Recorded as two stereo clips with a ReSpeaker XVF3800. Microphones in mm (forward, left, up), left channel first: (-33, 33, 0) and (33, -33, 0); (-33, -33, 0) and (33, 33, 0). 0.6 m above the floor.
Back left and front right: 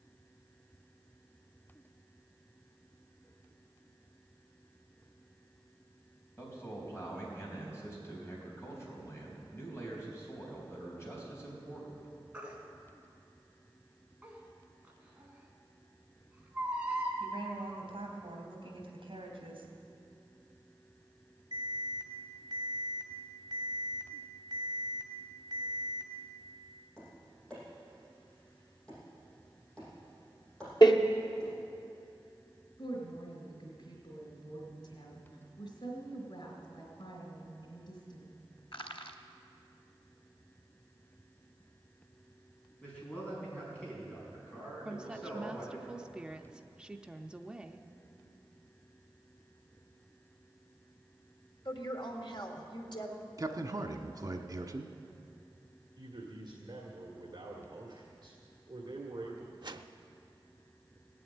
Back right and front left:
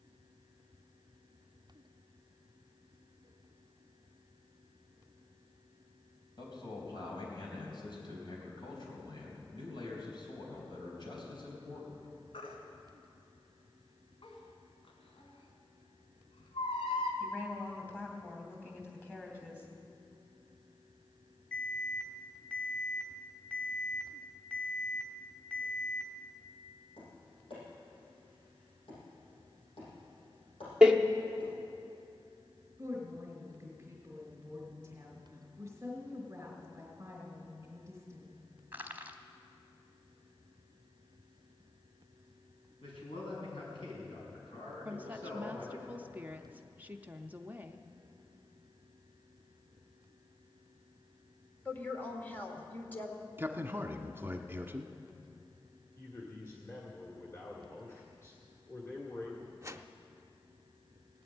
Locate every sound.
6.4 s a man speaking: 165° right, 4 m
12.3 s a baby crying: 125° right, 2 m
17.2 s a woman speaking: 65° right, 3 m
21.5 s an alarm: 65° right, 2.5 m
27.0 s tapping: 145° right, 7 m
30.8 s a door slam: 120° left, 1.1 m
32.8 s a woman speaking: 110° left, 3 m
38.7 s crushing: 115° left, 1.1 m
42.8 s a man speaking: 150° right, 5.5 m
44.9 s a woman speaking: 20° left, 0.6 m
51.6 s a woman speaking: 160° left, 1.9 m
53.4 s a man speaking: 15° right, 1.0 m
56.0 s a man speaking: 75° right, 1.7 m
59.6 s a whoosh: 10° right, 0.5 m